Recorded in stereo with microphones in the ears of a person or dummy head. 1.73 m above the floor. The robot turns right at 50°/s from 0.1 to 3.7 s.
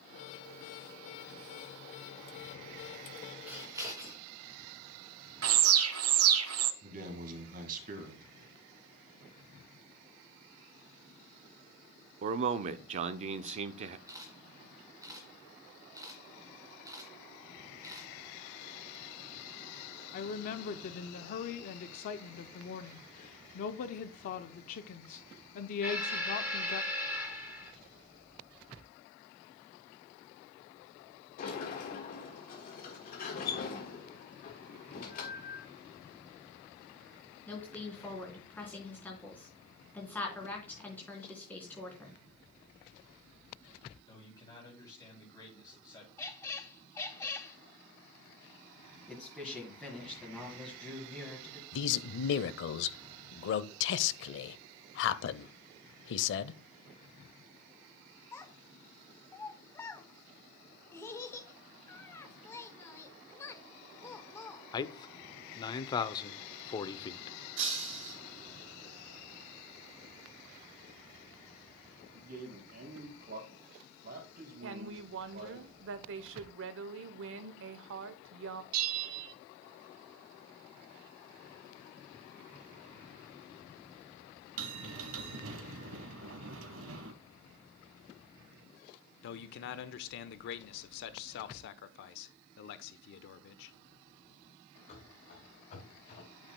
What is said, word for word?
Again, was in high spirit. For a moment, John Dean seemed to have... I remembered that in the hurry and excitement of the morning, nobody had thought of the chickens, and the eggs had not been got... Noakes leaned forward, pressing his temples, then sat erect and turned his face toward her. No, you cannot understand the greatness of such... Its fishing finished, the Nautilus drew nearer to the... These miracles grotesquely happen, he said. Height, nine thousand forty feet. Can we wonder that they should readily win a heart young? No, you cannot understand the greatness of such self-sacrifice, Alexei Fyodorovich.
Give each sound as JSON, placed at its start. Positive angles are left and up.
{"t": 3.5, "sound": "scissors", "side_deg": -5, "distance_m": 4.0}
{"t": 5.4, "sound": "an alarm", "side_deg": -80, "distance_m": 1.0}
{"t": 6.8, "sound": "a man speaking", "side_deg": -50, "distance_m": 2.0}
{"t": 12.2, "sound": "a man speaking", "side_deg": -40, "distance_m": 0.5}
{"t": 14.1, "sound": "a camera shutter", "side_deg": -15, "distance_m": 1.9}
{"t": 20.1, "sound": "a woman speaking", "side_deg": 45, "distance_m": 0.7}
{"t": 25.8, "sound": "an alarm", "side_deg": -5, "distance_m": 4.0}
{"t": 31.4, "sound": "a sliding door", "side_deg": 45, "distance_m": 1.3}
{"t": 37.5, "sound": "a woman speaking", "side_deg": 10, "distance_m": 3.5}
{"t": 44.1, "sound": "a man speaking", "side_deg": 25, "distance_m": 6.0}
{"t": 46.2, "sound": "a squeak", "side_deg": 15, "distance_m": 0.9}
{"t": 49.1, "sound": "a man speaking", "side_deg": 0, "distance_m": 1.9}
{"t": 51.7, "sound": "a man speaking", "side_deg": 70, "distance_m": 0.7}
{"t": 58.3, "sound": "a child speaking", "side_deg": 15, "distance_m": 1.5}
{"t": 64.7, "sound": "a man speaking", "side_deg": 25, "distance_m": 0.7}
{"t": 67.6, "sound": "breaking glass", "side_deg": -75, "distance_m": 3.0}
{"t": 72.1, "sound": "a man speaking", "side_deg": -45, "distance_m": 5.0}
{"t": 74.6, "sound": "a woman speaking", "side_deg": -70, "distance_m": 0.8}
{"t": 78.7, "sound": "a bell", "side_deg": -55, "distance_m": 0.8}
{"t": 84.6, "sound": "a bell", "side_deg": -80, "distance_m": 1.3}
{"t": 89.2, "sound": "a man speaking", "side_deg": 60, "distance_m": 0.9}
{"t": 94.9, "sound": "running footsteps", "side_deg": 45, "distance_m": 3.5}